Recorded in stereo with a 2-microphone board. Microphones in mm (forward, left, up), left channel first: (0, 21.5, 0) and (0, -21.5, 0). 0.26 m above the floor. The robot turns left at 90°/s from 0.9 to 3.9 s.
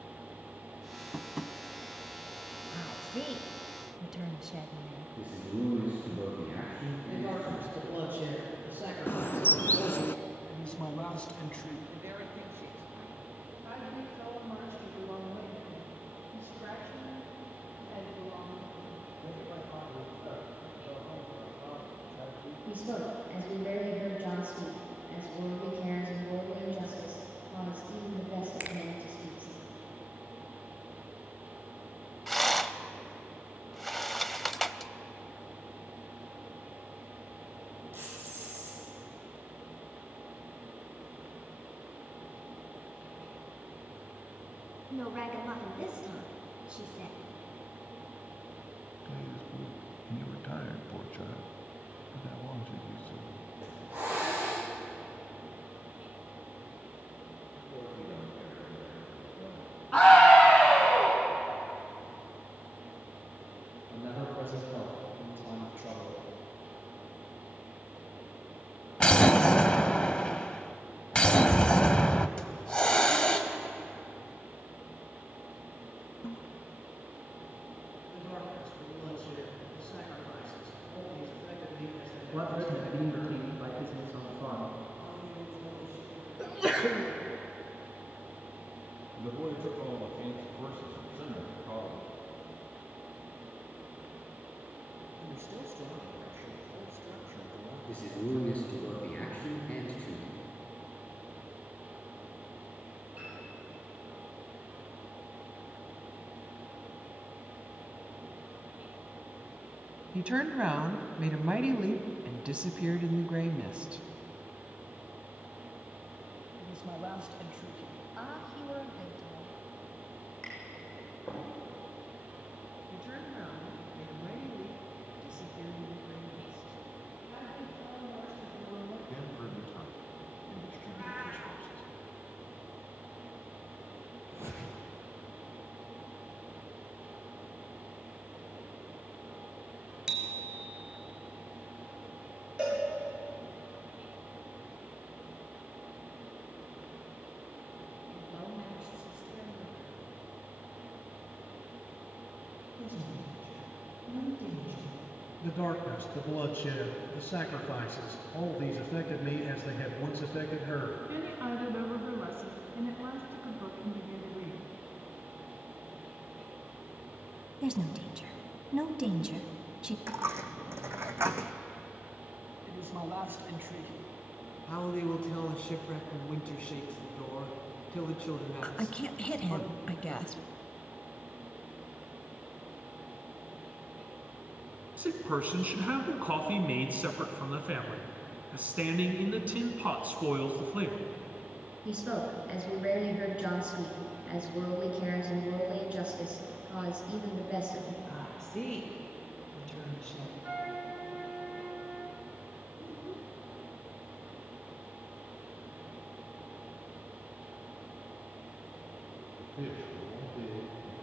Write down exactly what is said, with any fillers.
"I'll see," returned the Shaggy Man. Esse duo estudou In reference to bloodshed, the sacrifice of the desert. It is my last entry. Very good, Shakespeare. I think fellow marched you the wrong way. You scratched me and the wrong way. He spoke, as we rarely heard John speak, as worldly cares and worldly injustice caused even the best of men to speak so. "No ragamuffin this time," she said. That is good. And you were tired, poor child. But I wanted you so. An ever-present help in time of trouble. The darkness, the bloodshed, the sacrifices, all these affected me as they have Blood has been redeemed by business on the farm. The boy took all the fancy courses and seminars at college. And you're still strong in Russia. The whole structure of the law. Esse duo estudou aviation and tuning. He turned round, made a mighty leap, and disappeared in the gray mist. It is my last entreaty. Ah, you are a good dog. He turned round, made a mighty leap, and disappeared in the gray mist. I think fellow marched you the wrong way. And for a good time. And distributed resources. A well-matched sister and brother. There's no danger. No danger. The darkness, the bloodshed, the sacrifices, all these affected me as they had once affected her. Annie idled over her lessons and at last took a book and began to read. There's no danger. No danger. She... It is my last entreaty. How they will tell a shipwreck when winter shakes the door. Till the children ask. I can't hit him, what? I gasped. Sick person should have their coffee made separate from the family, as standing in the tin pot spoils the flavor. He spoke, as we rarely heard John speak, as worldly cares and worldly injustice caused even the best of them. I see, returned the Shaggy. Fish were all big.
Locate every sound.
1.1 s tapping: 30° right (ahead or behind), 0.7 m; by 1.6 s 5° left (ahead or behind), 0.7 m
2.7 s a woman speaking: 30° left (ahead or behind), 1.0 m; by 5.1 s 15° right (ahead or behind), 1.0 m
5.2 s a man speaking: 40° right (ahead or behind), 4 m
7.1 s a man speaking: 50° right (ahead or behind), 5.5 m
9.1 s a bird: 55° left (ahead or behind), 0.6 m
10.5 s a man speaking: 25° left (ahead or behind), 2 m
11.9 s a woman speaking: 70° right (ahead or behind), 3.5 m
13.6 s a woman speaking: 80° right, 7.5 m
19.2 s a man speaking: 75° right (ahead or behind), 6.5 m
22.7 s a woman speaking: 40° right (ahead or behind), 5 m
28.6 s a finger snap: 45° right (ahead or behind), 1.1 m
32.3 s a rattle: 5° left (ahead or behind), 0.6 m
37.9 s keys jangling: 60° right (ahead or behind), 6 m
44.9 s a woman speaking: 25° right (ahead or behind), 3 m
49.0 s a man speaking: 35° left (ahead or behind), 1.1 m
53.5 s a hiss: 45° right (ahead or behind), 6 m
57.5 s a man speaking: 15° left (ahead or behind), 4 m
59.9 s a scream: 15° left (ahead or behind), 3 m
63.9 s a man speaking: 50° right (ahead or behind), 4 m
69.0 s an explosion: 25° left (ahead or behind), 0.7 m
72.4 s a hiss: 20° left (ahead or behind), 1.4 m
76.2 s a toilet flushing: 70° left (ahead or behind), 1.1 m
78.1 s a man speaking: 20° left (ahead or behind), 9.5 m
82.3 s a man speaking: 60° right (ahead or behind), 3 m
85.0 s a man speaking: 80° right, 7.5 m
86.4 s a sneeze: 15° right (ahead or behind), 3 m
89.2 s a man speaking: 55° right (ahead or behind), 3 m
95.2 s a man speaking: 75° right (ahead or behind), 3.5 m
97.9 s a man speaking: 30° left (ahead or behind), 4 m
103.2 s a piano: 35° right (ahead or behind), 7 m
110.1 s a woman speaking: 30° right (ahead or behind), 1.4 m
116.6 s a man speaking: 25° right (ahead or behind), 1.3 m
118.2 s a woman speaking: 5° right (ahead or behind), 1.0 m
120.4 s tapping: 20° left (ahead or behind), 7.5 m
122.9 s a woman speaking: 25° right (ahead or behind), 4 m
127.3 s a woman speaking: 80° right, 7 m
129.1 s a man speaking: 35° left (ahead or behind), 2.5 m
130.8 s a cat meowing: 25° right (ahead or behind), 1.8 m
134.3 s a whoosh: 80° right, 4 m
140.1 s a bicycle bell: 15° right (ahead or behind), 3 m
142.6 s a cowbell: 25° right (ahead or behind), 9.5 m
148.1 s a woman speaking: 25° right (ahead or behind), 4.5 m
152.8 s a woman speaking: 50° right (ahead or behind), 6.5 m
155.4 s a man speaking: 40° left (ahead or behind), 1.8 m
161.1 s a woman speaking: 60° right (ahead or behind), 2.5 m
167.6 s a woman speaking: 20° right (ahead or behind), 1.4 m
170.1 s a dropped coin: 70° right (ahead or behind), 1.1 m
172.7 s a man speaking: 55° right (ahead or behind), 2.0 m
174.7 s a man speaking: 30° left (ahead or behind), 2.5 m
178.6 s a woman speaking: 25° left (ahead or behind), 0.9 m
185.0 s a man speaking: 35° right (ahead or behind), 2 m
191.8 s a woman speaking: 30° right (ahead or behind), 4 m
198.0 s a woman speaking: 15° left (ahead or behind), 6 m
200.4 s a flute: 25° right (ahead or behind), 2.5 m
202.8 s a child speaking: 60° right (ahead or behind), 3.5 m
209.4 s a man speaking: 60° right (ahead or behind), 3 m